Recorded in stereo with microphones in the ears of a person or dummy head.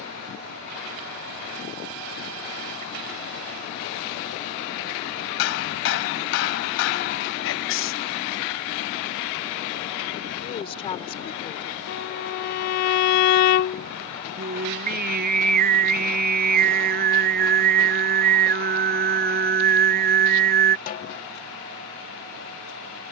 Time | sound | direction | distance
5.4 | hammering | 70° left (ahead or behind) | ?
7.4 | whispering | 55° left (ahead or behind) | ?
10.4 | a woman speaking | 30° left (ahead or behind) | ?
11.9 | a violin | 50° left (ahead or behind) | ?
14.4 | singing | 50° right (ahead or behind) | ?
20.9 | a snare drum | 45° left (ahead or behind) | ?